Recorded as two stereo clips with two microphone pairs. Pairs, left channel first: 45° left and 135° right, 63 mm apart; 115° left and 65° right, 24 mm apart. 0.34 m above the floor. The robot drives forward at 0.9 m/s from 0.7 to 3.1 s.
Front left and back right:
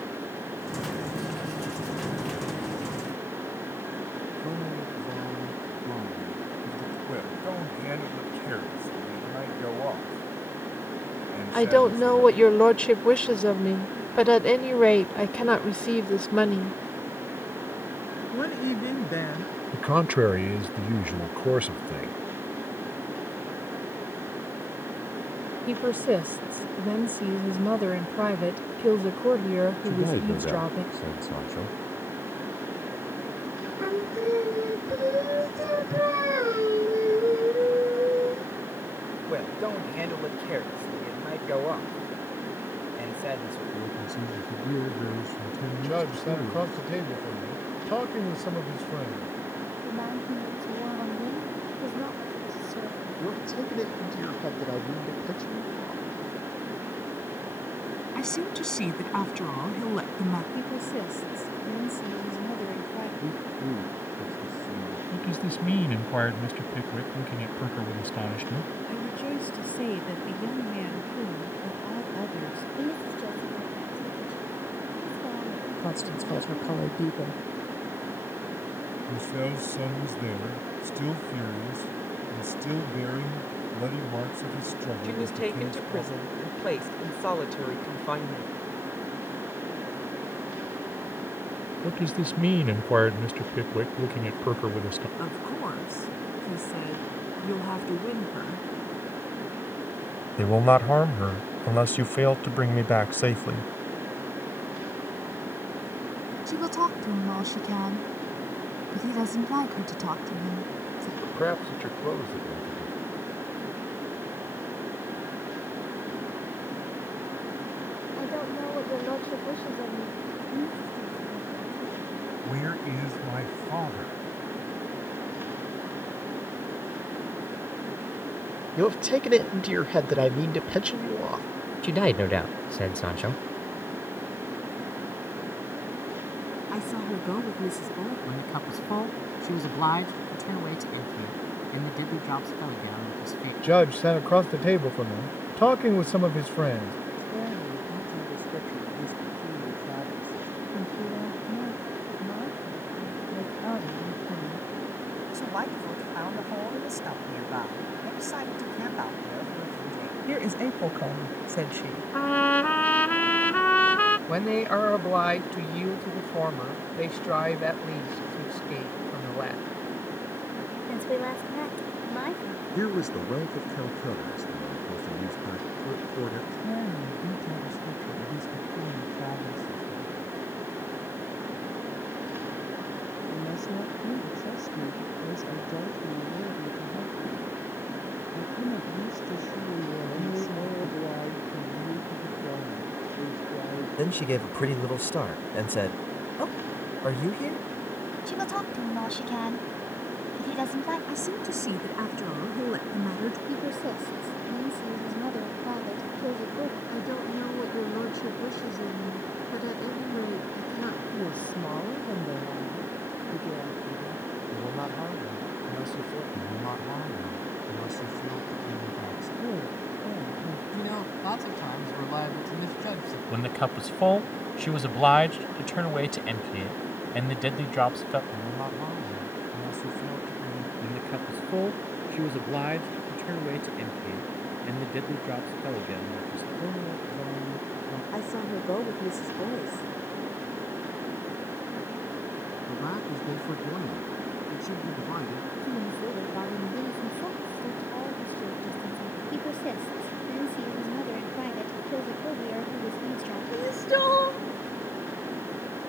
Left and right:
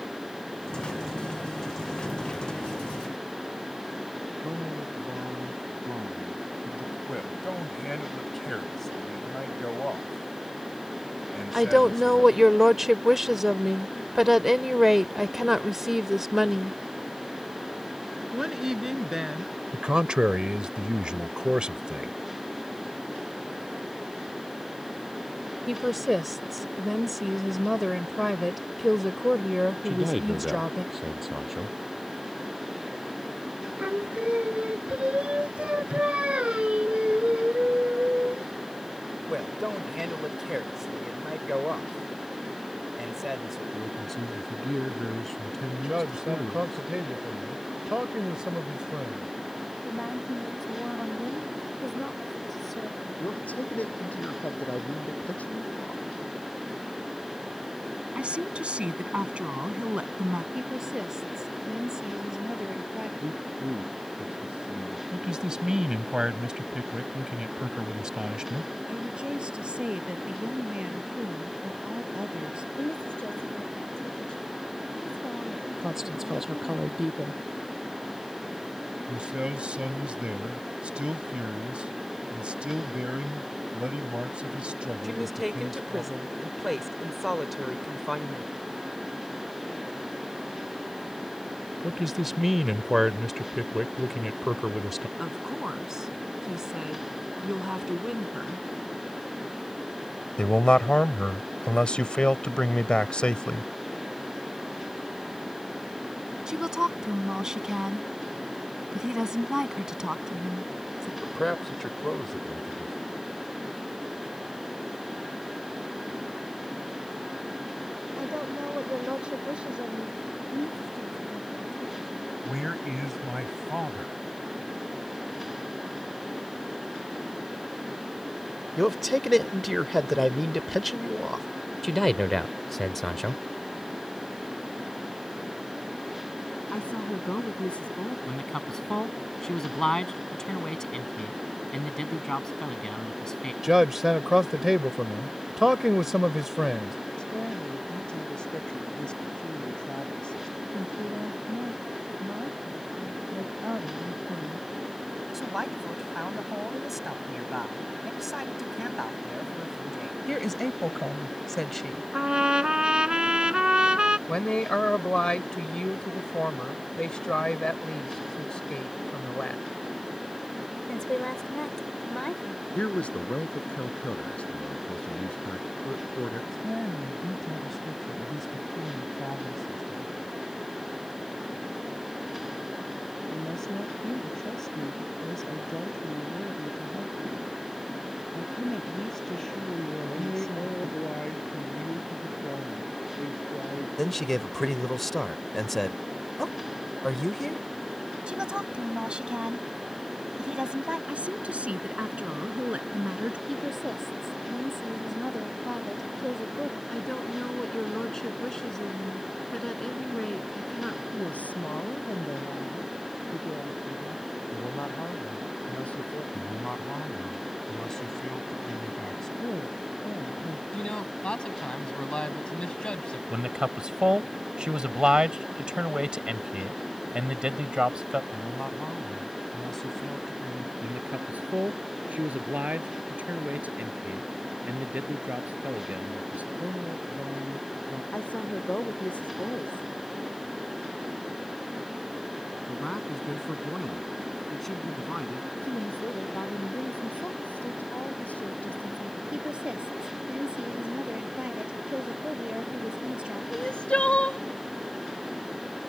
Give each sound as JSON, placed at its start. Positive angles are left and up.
{"t": 4.4, "sound": "a man speaking", "azimuth_deg": -95}
{"t": 7.1, "sound": "a man speaking", "azimuth_deg": -175}
{"t": 11.5, "sound": "a woman speaking", "azimuth_deg": -5}
{"t": 18.3, "sound": "a woman speaking", "azimuth_deg": 0}
{"t": 19.7, "sound": "a man speaking", "azimuth_deg": -90}
{"t": 25.7, "sound": "a woman speaking", "azimuth_deg": -150}
{"t": 29.9, "sound": "a man speaking", "azimuth_deg": 10}
{"t": 33.8, "sound": "singing", "azimuth_deg": -105}
{"t": 39.3, "sound": "a man speaking", "azimuth_deg": -130}
{"t": 43.7, "sound": "a man speaking", "azimuth_deg": 30}
{"t": 45.8, "sound": "a man speaking", "azimuth_deg": -40}
{"t": 49.8, "sound": "a woman speaking", "azimuth_deg": -165}
{"t": 53.2, "sound": "a man speaking", "azimuth_deg": 120}
{"t": 58.1, "sound": "a woman speaking", "azimuth_deg": -35}
{"t": 60.5, "sound": "a woman speaking", "azimuth_deg": 0}
{"t": 63.2, "sound": "a man speaking", "azimuth_deg": -100}
{"t": 65.1, "sound": "a man speaking", "azimuth_deg": -15}
{"t": 68.9, "sound": "a woman speaking", "azimuth_deg": -20}
{"t": 72.8, "sound": "a woman speaking", "azimuth_deg": 155}
{"t": 75.8, "sound": "a woman speaking", "azimuth_deg": 5}
{"t": 79.1, "sound": "a man speaking", "azimuth_deg": -95}
{"t": 85.0, "sound": "a woman speaking", "azimuth_deg": 10}
{"t": 91.8, "sound": "a man speaking", "azimuth_deg": -140}
{"t": 95.2, "sound": "a woman speaking", "azimuth_deg": -5}
{"t": 100.4, "sound": "a man speaking", "azimuth_deg": 90}
{"t": 106.5, "sound": "a woman speaking", "azimuth_deg": -130}
{"t": 111.2, "sound": "a man speaking", "azimuth_deg": 40}
{"t": 118.2, "sound": "a woman speaking", "azimuth_deg": -20}
{"t": 120.5, "sound": "a woman speaking", "azimuth_deg": 180}
{"t": 122.5, "sound": "a man speaking", "azimuth_deg": -155}
{"t": 128.8, "sound": "a man speaking", "azimuth_deg": -155}
{"t": 131.8, "sound": "a man speaking", "azimuth_deg": 45}
{"t": 136.7, "sound": "a woman speaking", "azimuth_deg": 140}
{"t": 138.3, "sound": "a man speaking", "azimuth_deg": 45}
{"t": 143.6, "sound": "a man speaking", "azimuth_deg": 0}
{"t": 147.2, "sound": "a woman speaking", "azimuth_deg": 165}
{"t": 150.7, "sound": "a woman speaking", "azimuth_deg": -30}
{"t": 155.3, "sound": "a man speaking", "azimuth_deg": -150}
{"t": 160.3, "sound": "a woman speaking", "azimuth_deg": -170}
{"t": 162.1, "sound": "a trumpet", "azimuth_deg": -20}
{"t": 164.3, "sound": "a man speaking", "azimuth_deg": 110}
{"t": 170.9, "sound": "a woman speaking", "azimuth_deg": 80}
{"t": 172.8, "sound": "a man speaking", "azimuth_deg": 80}
{"t": 176.5, "sound": "a woman speaking", "azimuth_deg": 20}
{"t": 183.3, "sound": "a woman speaking", "azimuth_deg": 40}
{"t": 190.1, "sound": "a man speaking", "azimuth_deg": 50}
{"t": 194.0, "sound": "a man speaking", "azimuth_deg": 35}
{"t": 198.3, "sound": "a woman speaking", "azimuth_deg": -25}
{"t": 201.1, "sound": "a woman speaking", "azimuth_deg": -100}
{"t": 203.5, "sound": "a woman speaking", "azimuth_deg": -155}
{"t": 206.9, "sound": "a woman speaking", "azimuth_deg": 40}
{"t": 211.1, "sound": "a woman speaking", "azimuth_deg": 115}
{"t": 214.5, "sound": "a man speaking", "azimuth_deg": 140}
{"t": 216.3, "sound": "a man speaking", "azimuth_deg": 45}
{"t": 219.4, "sound": "a woman speaking", "azimuth_deg": 140}
{"t": 220.7, "sound": "a man speaking", "azimuth_deg": 65}
{"t": 223.3, "sound": "a man speaking", "azimuth_deg": -30}
{"t": 228.3, "sound": "a man speaking", "azimuth_deg": -175}
{"t": 230.8, "sound": "a man speaking", "azimuth_deg": -75}
{"t": 236.5, "sound": "a man speaking", "azimuth_deg": -30}
{"t": 238.1, "sound": "a woman speaking", "azimuth_deg": 85}
{"t": 242.7, "sound": "a man speaking", "azimuth_deg": 30}
{"t": 245.6, "sound": "a woman speaking", "azimuth_deg": 110}
{"t": 249.3, "sound": "a woman speaking", "azimuth_deg": -25}
{"t": 253.5, "sound": "crying", "azimuth_deg": 70}